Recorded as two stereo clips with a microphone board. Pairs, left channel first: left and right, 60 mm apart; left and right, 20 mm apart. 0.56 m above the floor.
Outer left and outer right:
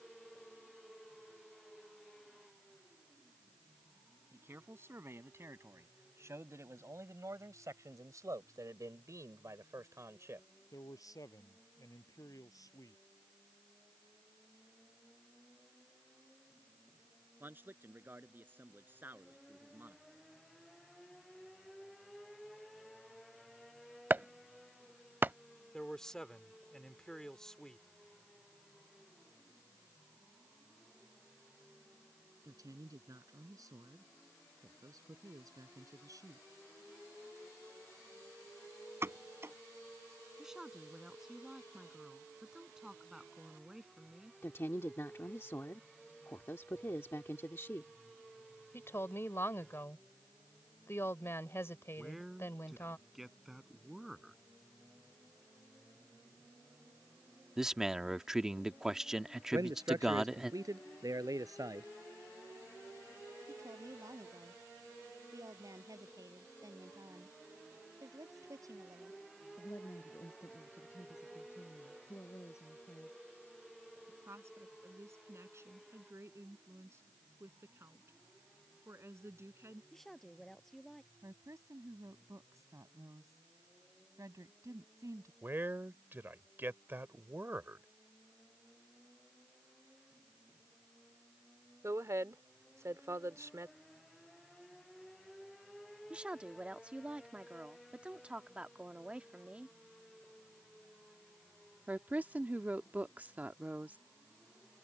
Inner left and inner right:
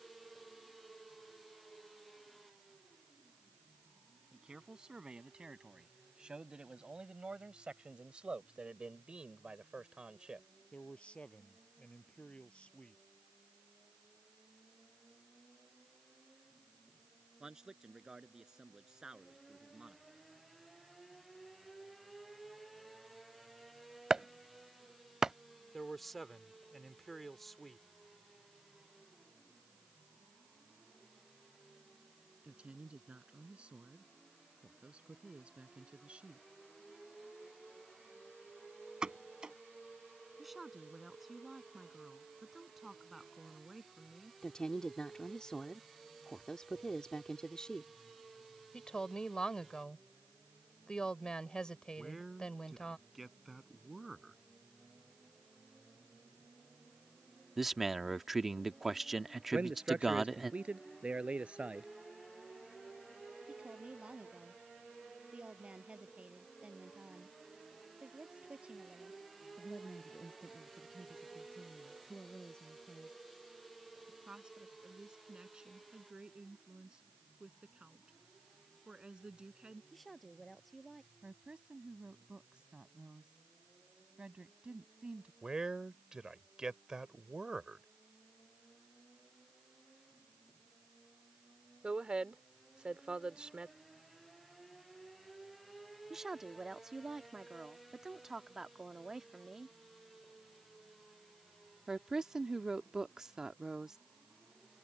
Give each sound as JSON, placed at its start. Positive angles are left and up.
{"t": 4.3, "sound": "a man speaking", "side_deg": -45}
{"t": 10.7, "sound": "a man speaking", "side_deg": 75}
{"t": 17.4, "sound": "a man speaking", "side_deg": -35}
{"t": 24.1, "sound": "chopping", "side_deg": -35}
{"t": 25.7, "sound": "a man speaking", "side_deg": 10}
{"t": 32.4, "sound": "a woman speaking", "side_deg": -80}
{"t": 39.0, "sound": "a pop", "side_deg": -45}
{"t": 40.4, "sound": "a woman speaking", "side_deg": -10}
{"t": 44.4, "sound": "a woman speaking", "side_deg": 45}
{"t": 48.7, "sound": "a woman speaking", "side_deg": 45}
{"t": 52.0, "sound": "a man speaking", "side_deg": -5}
{"t": 57.6, "sound": "a man speaking", "side_deg": -10}
{"t": 59.5, "sound": "a man speaking", "side_deg": -85}
{"t": 63.5, "sound": "a woman speaking", "side_deg": -75}
{"t": 69.6, "sound": "a woman speaking", "side_deg": 55}
{"t": 74.1, "sound": "a woman speaking", "side_deg": -50}
{"t": 79.9, "sound": "a woman speaking", "side_deg": 5}
{"t": 81.2, "sound": "a woman speaking", "side_deg": -65}
{"t": 85.4, "sound": "a man speaking", "side_deg": -40}
{"t": 91.8, "sound": "a woman speaking", "side_deg": -55}
{"t": 96.1, "sound": "a woman speaking", "side_deg": -20}
{"t": 101.9, "sound": "a woman speaking", "side_deg": -30}